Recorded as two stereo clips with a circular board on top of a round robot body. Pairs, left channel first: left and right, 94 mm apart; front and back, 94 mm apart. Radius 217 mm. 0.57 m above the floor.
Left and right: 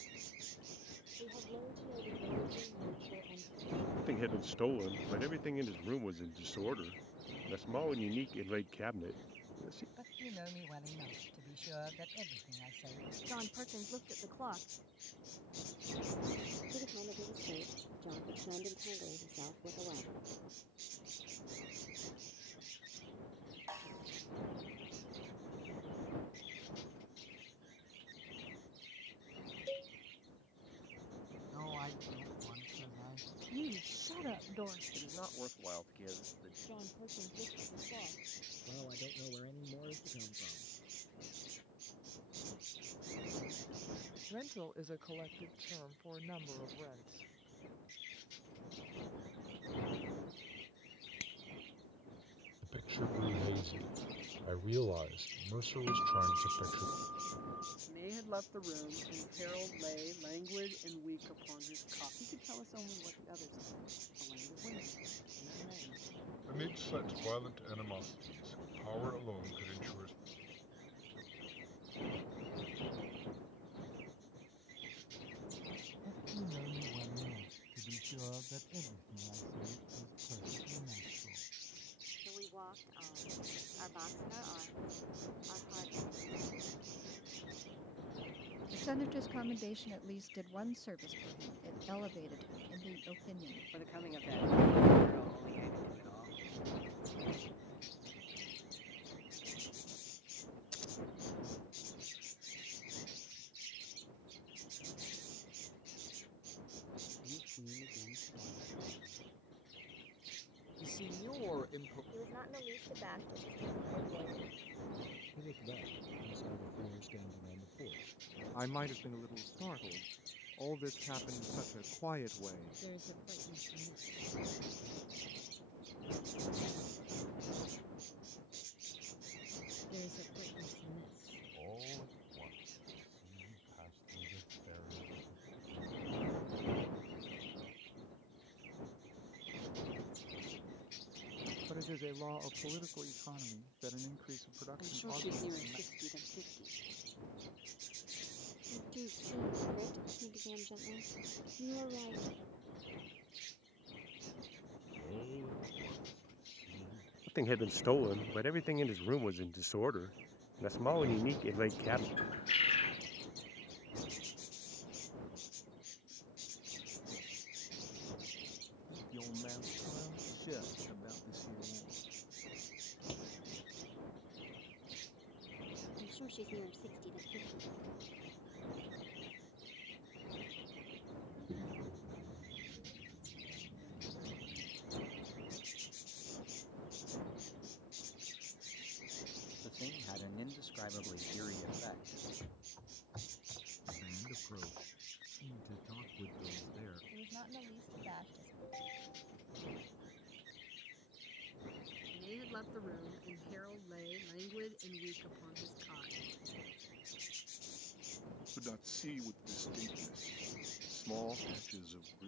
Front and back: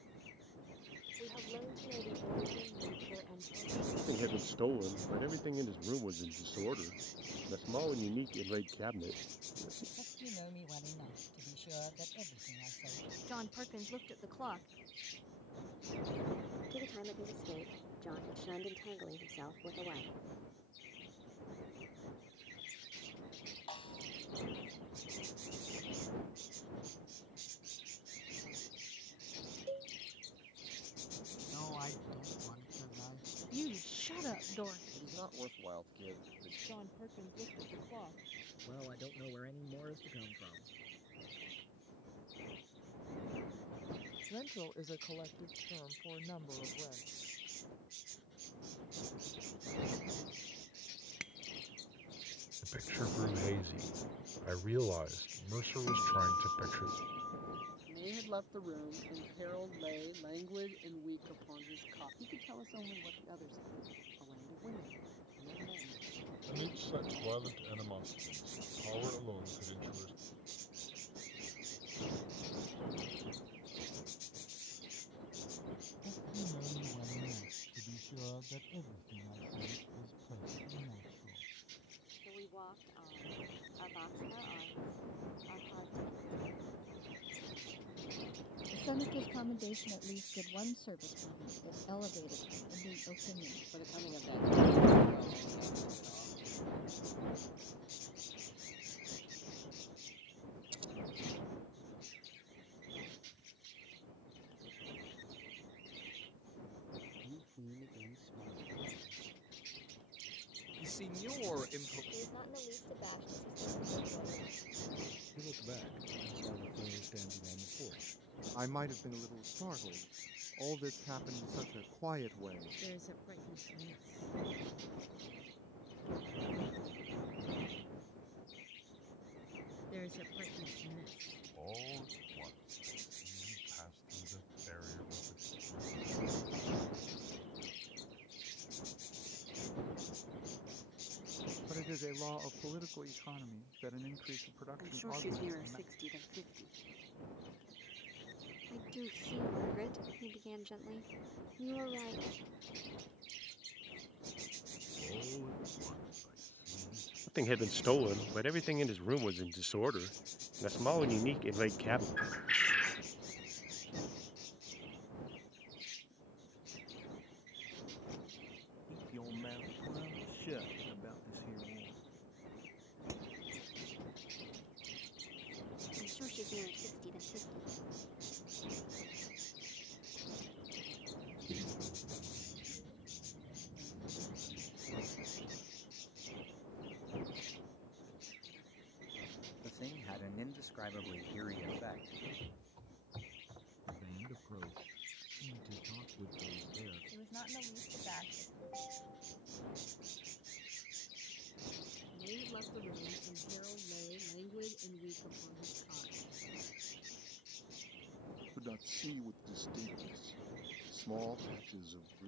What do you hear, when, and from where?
1.2 s a woman speaking: 90° right
4.0 s a man speaking: 175° right
10.0 s a man speaking: 10° right
13.3 s a woman speaking: 100° right
16.7 s a woman speaking: 80° right
23.7 s a snare drum: 30° right
29.7 s a cowbell: 175° right
31.5 s a man speaking: 45° right
33.5 s a woman speaking: 75° right
35.0 s a man speaking: 165° left
36.7 s a woman speaking: 70° left
38.7 s a man speaking: 75° left
44.3 s a woman speaking: 15° right
51.2 s a bicycle bell: 100° left
52.6 s a man speaking: 110° right
55.9 s a guitar: 30° right
57.9 s a woman speaking: 150° right
62.2 s a woman speaking: 140° right
66.5 s a man speaking: 175° left
76.0 s a man speaking: 30° right
82.2 s a woman speaking: 25° right
88.7 s a woman speaking: straight ahead
93.7 s a man speaking: 20° left
100.7 s scissors: 170° left
107.2 s a man speaking: 155° right
110.8 s a man speaking: 85° left
112.1 s a woman speaking: 20° right
115.4 s a man speaking: 100° left
118.5 s a man speaking: 145° left
122.8 s a woman speaking: 55° left
129.9 s a woman speaking: 80° left
131.5 s a man speaking: 90° right
141.7 s a man speaking: 125° right
144.8 s a woman speaking: 120° left
148.7 s a woman speaking: 95° right
155.0 s a man speaking: 70° left
157.3 s a man speaking: 80° left
162.2 s a bird: 80° left
168.9 s a man speaking: 60° left
173.1 s a door slam: 120° left
176.0 s a woman speaking: 85° left
181.2 s a child speaking: 135° right
189.6 s a man speaking: 55° left
192.4 s running footsteps: 160° left; by 194.9 s 130° right
193.9 s a man speaking: 155° left
197.1 s a woman speaking: 60° right
198.6 s a ringtone: 85° left
202.1 s a woman speaking: straight ahead
208.6 s a man speaking: 170° left